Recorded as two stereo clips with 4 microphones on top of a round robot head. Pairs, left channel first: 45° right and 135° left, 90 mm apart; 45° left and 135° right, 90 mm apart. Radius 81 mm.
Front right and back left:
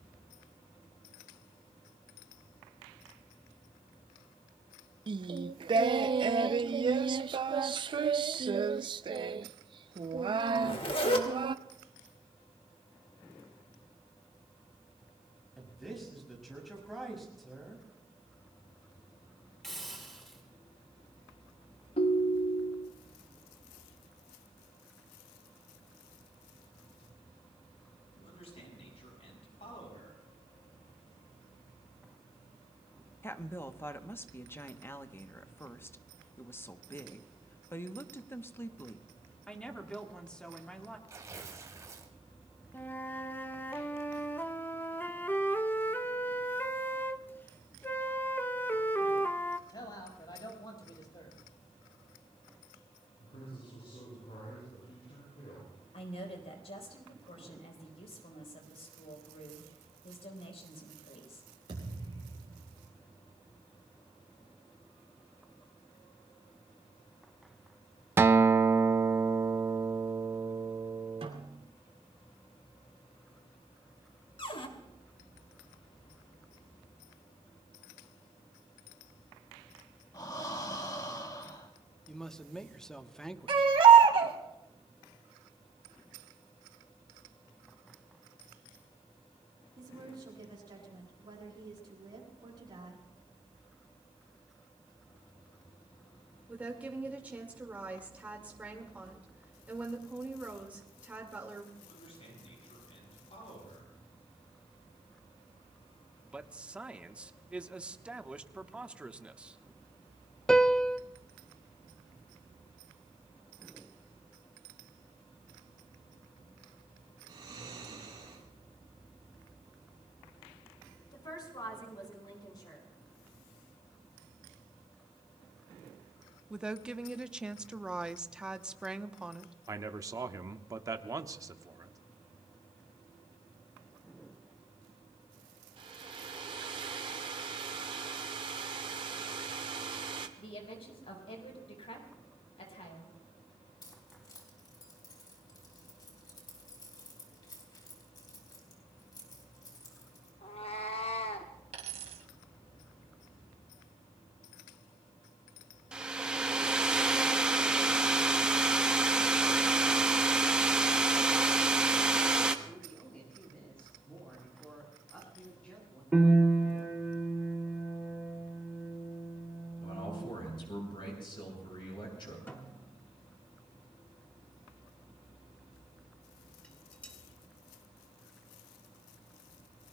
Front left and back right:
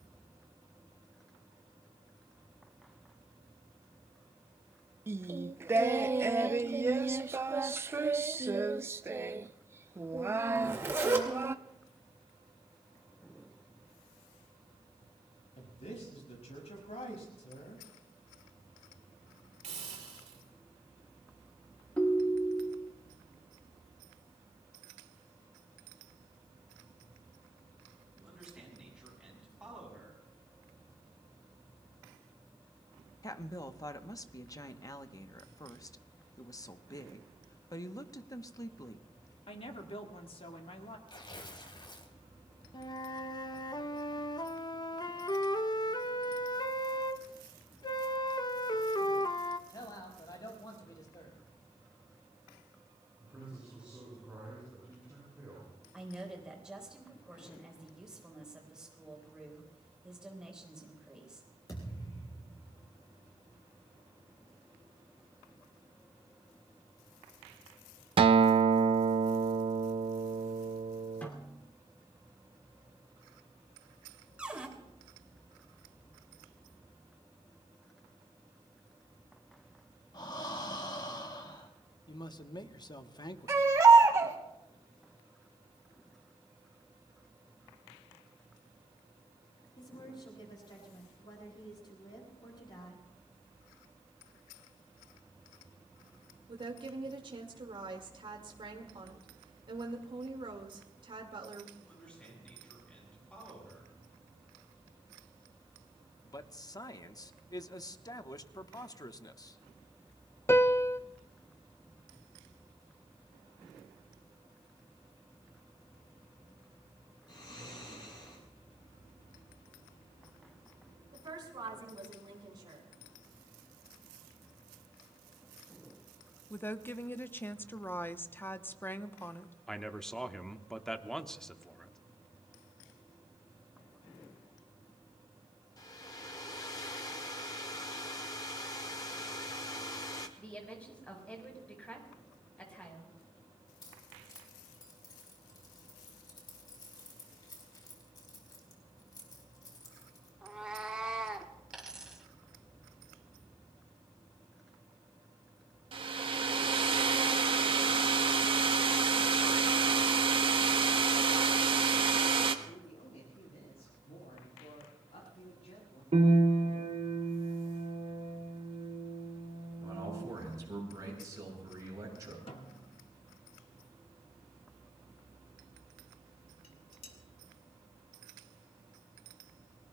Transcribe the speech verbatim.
I dag er det Jespers fødselsdag. Hurra, hurra. And this is the Church of Christ, sir. Captain Bill thought it must be a giant alligator at first. It was so big, but he looked at them sleepily. I never built one so in my life. Tell Alfred I don't want to be disturbed. The princess was so surprised that she turned pale. I noted that just in proportion as the usefulness of the school grew, his donations increased. You must admit yourself vanquished. His word shall give us judgment, whether he is to live or to die. Without giving it a chance to rise, Tad sprang upon it, and when the pony rose, Tad Butler understand nature and follow her. But science is established preposterousness. Rising was in Lincolnshire. Without giving it a chance to rise, Tad sprang upon it. I never saw him, but that once, said Florence. The Adventures of Edward Beckrack, a tale. On all four ends were bright silvery electrodes.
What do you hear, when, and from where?
5.1 s singing: 165° left, 0.5 m
10.6 s a zipper: 70° right, 2 m
15.6 s a man speaking: 45° left, 6 m
19.6 s a hiss: 135° right, 5.5 m
22.0 s a ringtone: 30° right, 0.8 m
28.2 s a man speaking: 50° right, 6.5 m
33.2 s a woman speaking: 10° left, 0.9 m
39.5 s a woman speaking: 35° left, 1.9 m
41.1 s tearing paper: 80° left, 2.5 m
42.7 s a flute: 20° left, 0.7 m
49.7 s a man speaking: straight ahead, 5 m
53.2 s a man speaking: 55° right, 8.5 m
55.9 s a woman speaking: 50° right, 4 m
61.7 s a thud: 95° left, 7 m
68.2 s a guitar: 160° right, 0.6 m
71.2 s a snare drum: 120° left, 2.5 m
74.4 s a cupboard door: 55° right, 2 m
80.1 s breathing: 5° left, 1.7 m
82.1 s a man speaking: 35° left, 1.1 m
83.5 s a baby crying: 165° left, 1.8 m
89.8 s a woman speaking: 90° left, 9 m
96.5 s a woman speaking: 155° right, 1.9 m
101.8 s a man speaking: 30° right, 10 m
106.2 s a man speaking: 60° left, 1.1 m
110.5 s a piano: 30° left, 0.7 m
117.3 s snoring: 90° left, 8 m
121.1 s a woman speaking: 90° right, 5 m
126.5 s a woman speaking: 70° left, 0.8 m
129.7 s a man speaking: 130° left, 1.0 m
135.8 s a hair dryer: 100° left, 0.9 m
140.4 s a woman speaking: 30° right, 4.5 m
143.8 s keys jangling: straight ahead, 4 m
150.4 s a cat meowing: 50° right, 1.2 m
151.7 s a dropped coin: 145° left, 1.8 m
155.9 s a hair dryer: 145° right, 1.2 m
162.7 s a man speaking: 30° left, 9 m
166.1 s a piano: 145° right, 2.5 m
169.8 s a man speaking: 80° right, 7 m
172.5 s a snare drum: 25° left, 1.7 m
176.6 s dishes clattering: 30° left, 2 m